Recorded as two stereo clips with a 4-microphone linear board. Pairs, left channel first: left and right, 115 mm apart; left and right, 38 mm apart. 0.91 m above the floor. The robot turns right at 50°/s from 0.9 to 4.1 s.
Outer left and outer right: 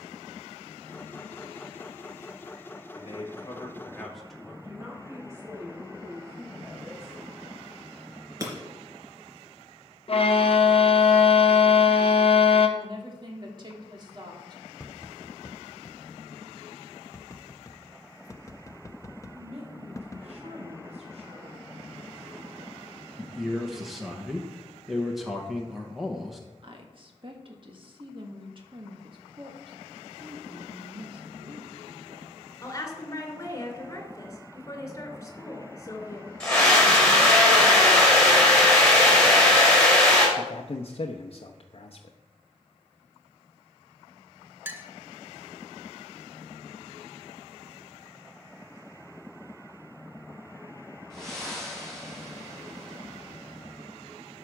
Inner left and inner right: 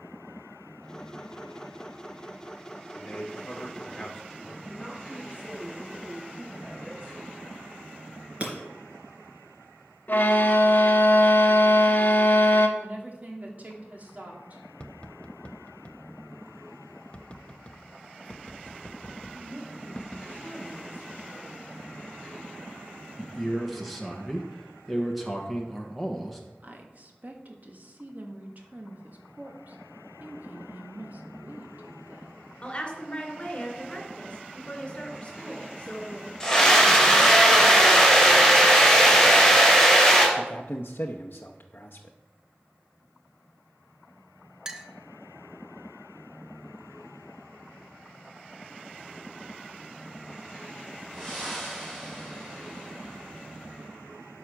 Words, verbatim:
Everything that ticked has stopped. Year of society, they were talking are almost. I expected to see them return to his court. I'll ask them right away after breakfast before they start for school. So. The goblin steadied himself to grasp it.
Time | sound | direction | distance
2.9 | a man speaking | 120° left | 2 m
4.6 | a woman speaking | 25° right (ahead or behind) | 4.5 m
8.4 | breaking glass | 30° right (ahead or behind) | 3 m
10.1 | a violin | 55° left (ahead or behind) | 0.9 m
12.8 | a woman speaking | 40° right (ahead or behind) | 2 m
14.8 | tapping | 25° left (ahead or behind) | 0.5 m
19.3 | a woman speaking | 65° right (ahead or behind) | 4 m
23.2 | a man speaking | centre (ahead or behind) | 1.0 m
26.6 | a woman speaking | 45° right (ahead or behind) | 1.6 m
32.6 | a woman speaking | 30° left (ahead or behind) | 2.5 m
36.4 | a scream | 5° left (ahead or behind) | 5.5 m
40.4 | a man speaking | 55° left (ahead or behind) | 0.7 m
44.6 | a clink | 20° right (ahead or behind) | 0.8 m
51.1 | breathing | 5° left (ahead or behind) | 5 m